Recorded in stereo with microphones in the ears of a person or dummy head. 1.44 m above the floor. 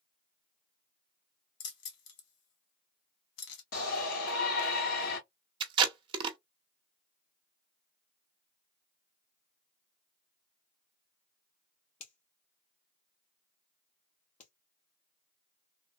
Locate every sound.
1.6 s keys jangling: 75° left (ahead or behind), 1.3 m
3.7 s a shout: 55° left (ahead or behind), 2 m
5.6 s tape being pulled: 30° right (ahead or behind), 0.7 m
12.0 s a finger snap: 40° left (ahead or behind), 1.4 m